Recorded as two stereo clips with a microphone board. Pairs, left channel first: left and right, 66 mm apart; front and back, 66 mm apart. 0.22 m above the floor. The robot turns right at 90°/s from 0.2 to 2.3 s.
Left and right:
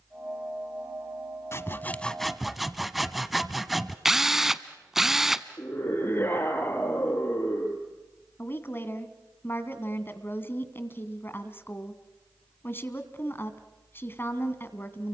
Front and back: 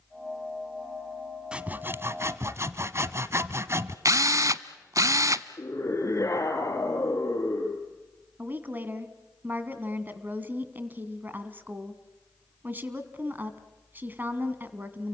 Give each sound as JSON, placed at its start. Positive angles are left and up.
{"t": 1.5, "sound": "sawing", "azimuth_deg": 110, "distance_m": 0.9}
{"t": 4.0, "sound": "a drill", "azimuth_deg": -175, "distance_m": 0.6}
{"t": 5.6, "sound": "a scream", "azimuth_deg": 35, "distance_m": 5.5}
{"t": 8.4, "sound": "a woman speaking", "azimuth_deg": 130, "distance_m": 1.9}